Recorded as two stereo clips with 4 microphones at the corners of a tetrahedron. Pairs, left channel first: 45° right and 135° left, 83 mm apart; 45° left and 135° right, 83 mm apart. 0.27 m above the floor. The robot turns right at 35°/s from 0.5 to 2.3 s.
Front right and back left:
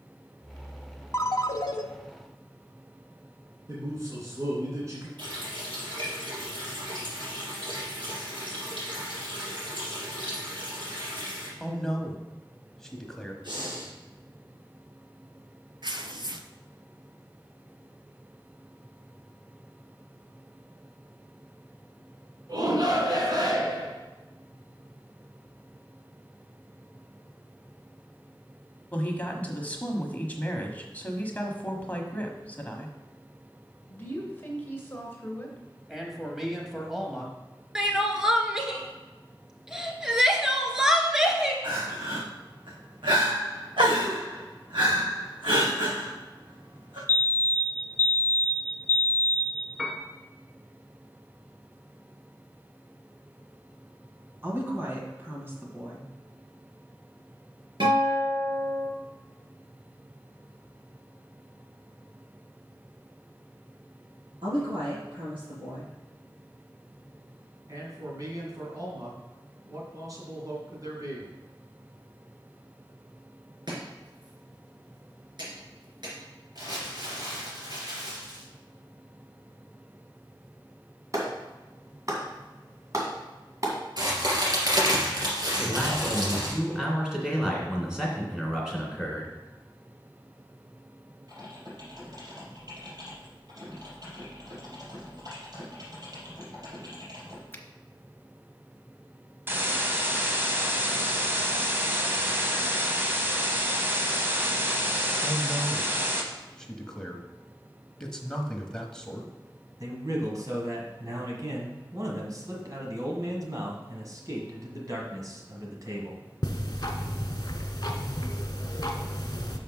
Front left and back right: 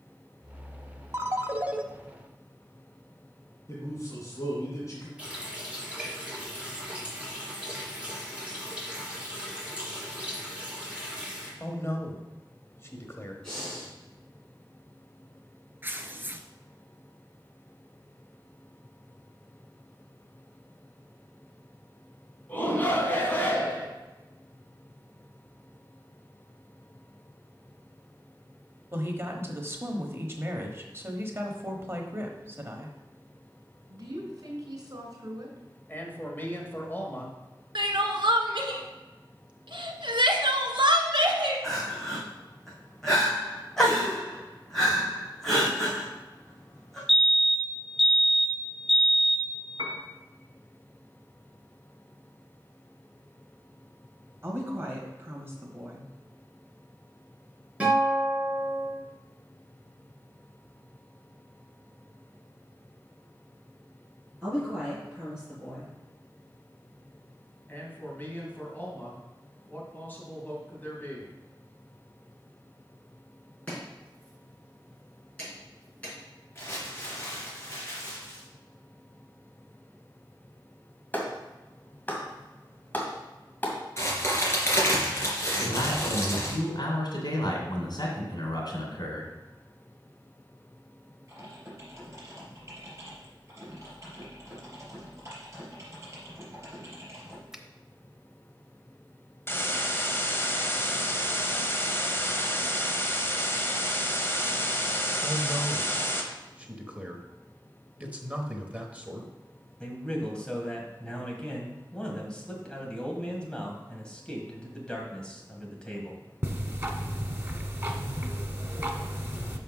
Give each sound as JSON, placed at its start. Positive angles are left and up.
{"t": 1.1, "sound": "a ringtone", "azimuth_deg": -90, "distance_m": 0.5}
{"t": 3.7, "sound": "a man speaking", "azimuth_deg": 90, "distance_m": 2.0}
{"t": 5.2, "sound": "a running tap", "azimuth_deg": 145, "distance_m": 4.5}
{"t": 11.6, "sound": "a man speaking", "azimuth_deg": 35, "distance_m": 1.2}
{"t": 13.4, "sound": "breathing", "azimuth_deg": 125, "distance_m": 3.5}
{"t": 15.8, "sound": "tearing paper", "azimuth_deg": 160, "distance_m": 0.7}
{"t": 22.5, "sound": "a shout", "azimuth_deg": 110, "distance_m": 2.0}
{"t": 28.9, "sound": "a woman speaking", "azimuth_deg": -100, "distance_m": 1.2}
{"t": 33.9, "sound": "a woman speaking", "azimuth_deg": -105, "distance_m": 2.0}
{"t": 35.9, "sound": "a man speaking", "azimuth_deg": 55, "distance_m": 1.4}
{"t": 37.8, "sound": "crying", "azimuth_deg": -140, "distance_m": 1.0}
{"t": 41.6, "sound": "crying", "azimuth_deg": 130, "distance_m": 4.0}
{"t": 47.1, "sound": "a fire alarm", "azimuth_deg": -45, "distance_m": 2.5}
{"t": 49.8, "sound": "a piano", "azimuth_deg": -145, "distance_m": 1.6}
{"t": 54.4, "sound": "a woman speaking", "azimuth_deg": 180, "distance_m": 2.0}
{"t": 57.8, "sound": "a guitar", "azimuth_deg": 150, "distance_m": 4.0}
{"t": 64.4, "sound": "a woman speaking", "azimuth_deg": 140, "distance_m": 4.5}
{"t": 67.7, "sound": "a man speaking", "azimuth_deg": 105, "distance_m": 2.5}
{"t": 73.7, "sound": "chopping", "azimuth_deg": 120, "distance_m": 4.0}
{"t": 76.5, "sound": "crumpling", "azimuth_deg": 105, "distance_m": 4.5}
{"t": 81.1, "sound": "a clap", "azimuth_deg": 105, "distance_m": 1.8}
{"t": 84.0, "sound": "a crack", "azimuth_deg": 100, "distance_m": 3.0}
{"t": 85.6, "sound": "a man speaking", "azimuth_deg": 55, "distance_m": 2.5}
{"t": 91.3, "sound": "typing on a keyboard", "azimuth_deg": 170, "distance_m": 4.0}
{"t": 97.5, "sound": "a finger snap", "azimuth_deg": -60, "distance_m": 0.7}
{"t": 99.5, "sound": "a hiss", "azimuth_deg": 90, "distance_m": 1.1}
{"t": 105.2, "sound": "a man speaking", "azimuth_deg": -110, "distance_m": 1.0}
{"t": 109.8, "sound": "a man speaking", "azimuth_deg": 120, "distance_m": 1.7}
{"t": 116.4, "sound": "ticking", "azimuth_deg": -75, "distance_m": 1.0}